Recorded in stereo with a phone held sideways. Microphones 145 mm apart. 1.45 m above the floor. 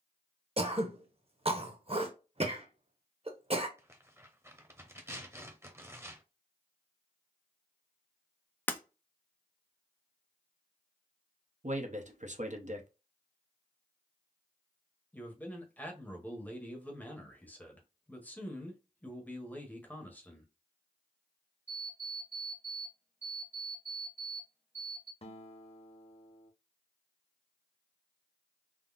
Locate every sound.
0.6 s throat clearing: 40° right (ahead or behind), 0.7 m
3.8 s tearing paper: 20° right (ahead or behind), 0.6 m
8.7 s breaking glass: 15° left (ahead or behind), 0.5 m
11.6 s a man speaking: 55° right (ahead or behind), 0.7 m
15.1 s a man speaking: 10° left (ahead or behind), 1.0 m
21.7 s an alarm clock: 55° left (ahead or behind), 1.8 m
25.2 s a guitar: 45° left (ahead or behind), 0.6 m